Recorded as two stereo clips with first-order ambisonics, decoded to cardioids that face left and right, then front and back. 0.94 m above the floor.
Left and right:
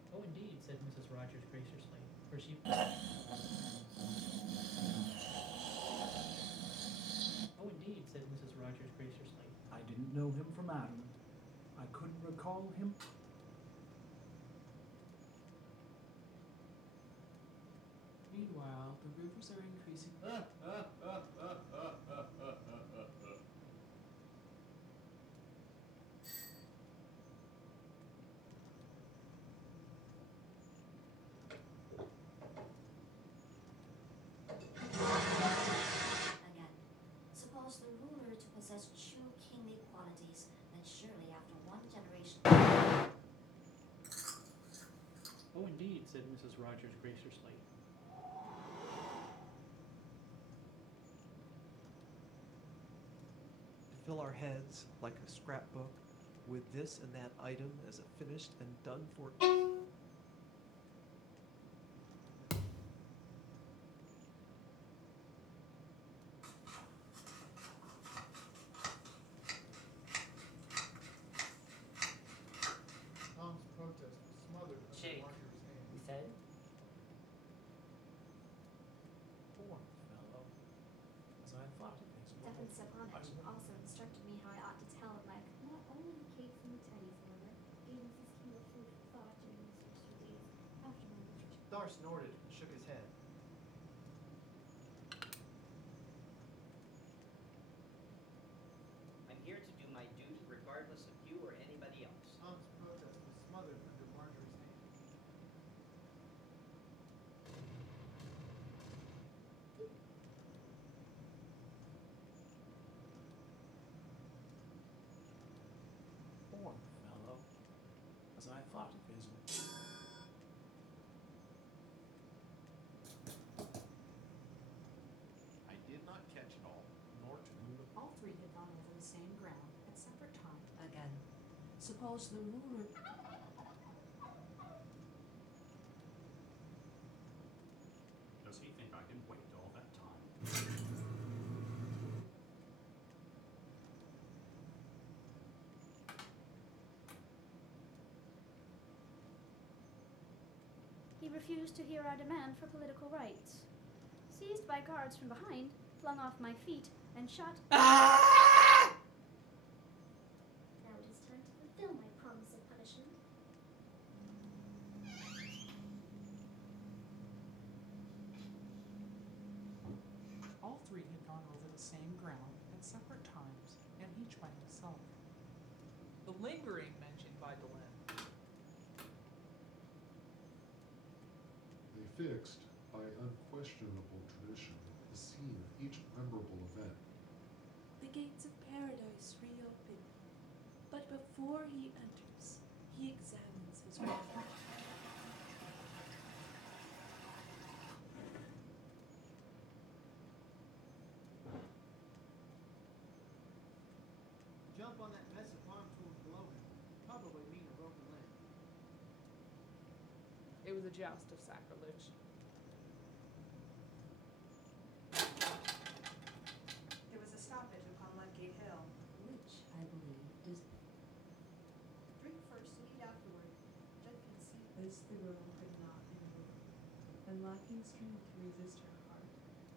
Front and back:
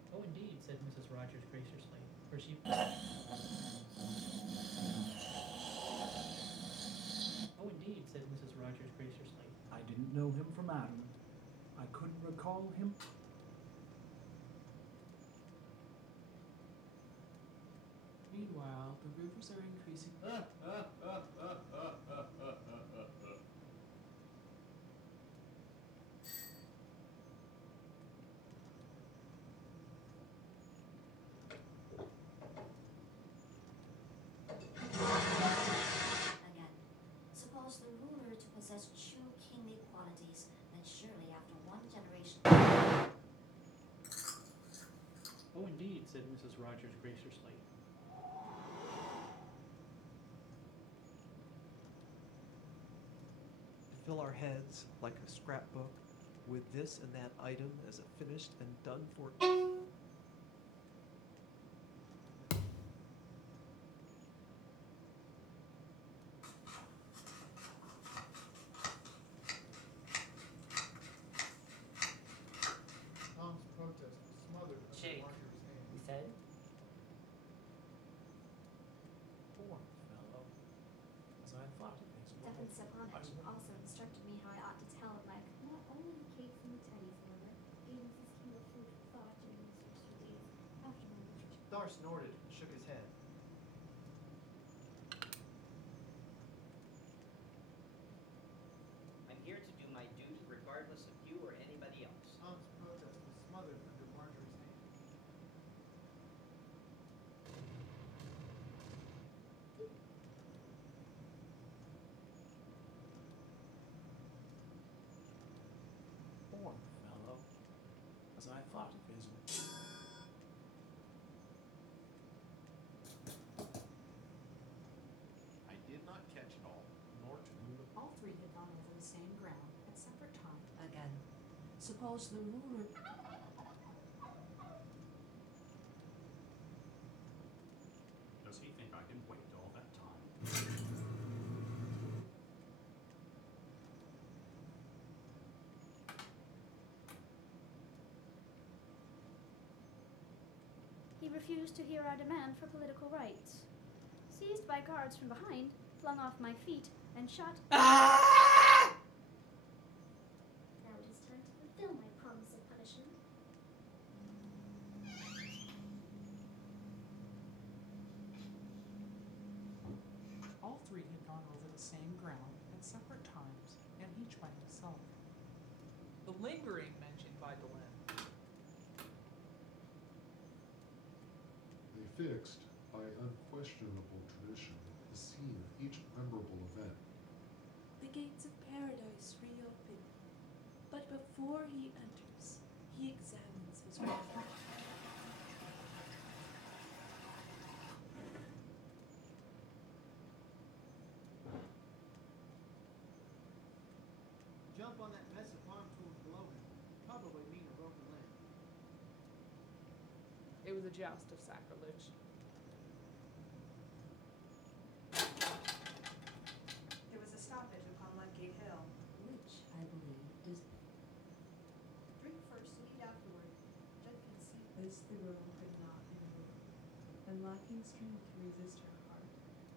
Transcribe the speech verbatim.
Oh, indeed, said Missus Rogers graciously. Percy... Oh, indeed, said Missus Rogers graciously. I didn't know him from Adam. I couldn't recall him. Meanwhile, the rivers are increasing. The ruler to possess true kingly qualities, then surely after one generation... Oh, indeed, said Missus Rogers graciously. To fill our heads, like a scrapbook, with this and that item as a finished and done for... Shake, he said. Poor fellow. As I thought of things. Stefan Stepanovich also instructed me how I ought to tell of my... Not only the cakes and the teddies, however, gave Missus Kimball food for thought during these first few days after my literature. Dar snorted and shook his head. I'm here to do my duty regardless of you or anybody else. Tom's protest was smothered under Marjorie's hand. Poor fellow, as I thought of his. I did not catch it all, nor to whom. All three had gone over the same ground at separate times. Again, suppose the ruler. Does he think I can wait all that time? He refused to hear our demand for political rights. Seized by guards from behind, flung off my feet, and shot... Ah! Now it is time to fulfill my promise of punishment. All three had gone over the same ground at separate times, and each by himself. The lingering mentioned by Delenn. They fixed, by unquestionable tradition, the scene of each memorable event. The gates of paradise reopen, but before he enters, he examines his wife. Jump on that mess of farm tools below him. Probably mean a broken leg. It was a joust of sacrilege. There was a stoppage upon Ludgate Hill. Which, I believe, does... Drink first and eat afterward. Judkins see. This the girl could not endure, and lacking strength to resist her heart,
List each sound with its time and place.
0.1 s a man speaking: 155° left, 1.4 m
2.6 s snoring: 115° right, 0.6 m
7.6 s a man speaking: 150° left, 1.3 m
9.7 s a man speaking: 175° left, 0.8 m
13.0 s a snare drum: 15° right, 4 m
18.3 s a woman speaking: 135° left, 1.4 m
20.2 s laughter: 25° right, 5 m
26.2 s a doorbell: 5° left, 1.4 m
31.5 s a toilet flushing: 30° right, 4.5 m
36.4 s a woman speaking: 5° right, 3 m
42.5 s an alarm: 90° left, 0.6 m
44.0 s chewing: 10° right, 4 m
45.5 s a man speaking: 80° right, 0.9 m
48.0 s a whoosh: 25° right, 5 m
53.9 s a man speaking: 10° right, 0.5 m
59.4 s a violin: 110° left, 0.5 m
62.5 s a thud: 5° left, 0.8 m
66.4 s scissors: 15° right, 3.5 m
73.3 s a man speaking: 10° right, 4 m
74.9 s a woman speaking: 175° right, 1.7 m
79.6 s a woman speaking: 150° right, 1.2 m
82.4 s a woman speaking: 30° right, 2.5 m
85.6 s a woman speaking: 25° right, 3 m
91.7 s a man speaking: 30° right, 3 m
95.1 s crushing: straight behind, 0.5 m
99.3 s a man speaking: 15° left, 1.6 m
102.4 s a man speaking: 30° right, 2 m
107.4 s an explosion: 165° left, 1.2 m
109.8 s a cowbell: 15° right, 5 m
116.5 s a woman speaking: 25° left, 1.1 m
119.5 s a chime: 30° right, 1.9 m
123.0 s writing: 40° right, 2.5 m
125.7 s a man speaking: 115° right, 1.1 m
128.0 s a woman speaking: 40° right, 3.5 m
130.8 s a woman speaking: 135° left, 0.8 m
132.9 s a bird: 110° left, 1.3 m
138.4 s a man speaking: 10° right, 2.5 m
140.4 s a splash: 20° right, 2.5 m
146.1 s a cupboard door: 35° left, 0.9 m
151.2 s a woman speaking: 5° left, 0.6 m
157.7 s a scream: 80° right, 1.0 m
160.8 s a woman speaking: 45° right, 2 m
164.1 s a squeak: 30° right, 4.5 m
170.6 s a woman speaking: 30° right, 1.0 m
176.3 s a woman speaking: 145° right, 1.1 m
178.1 s a cupboard door: 175° right, 1.1 m
181.9 s a man speaking: 10° right, 1.8 m
188.0 s a woman speaking: 45° right, 1.5 m
194.0 s a toilet flushing: 35° right, 3.5 m
198.1 s a drawer: 80° left, 0.6 m
201.4 s a thud: 30° left, 0.9 m
204.7 s a man speaking: 155° right, 1.5 m
210.6 s a woman speaking: 50° left, 0.6 m
215.1 s a rattle: 50° right, 0.6 m
217.1 s a woman speaking: 35° right, 3 m
219.2 s a woman speaking: 20° right, 2.5 m
220.7 s a toilet flushing: 35° right, 4.5 m
222.2 s a woman speaking: 25° right, 2 m
224.8 s a woman speaking: 20° right, 5 m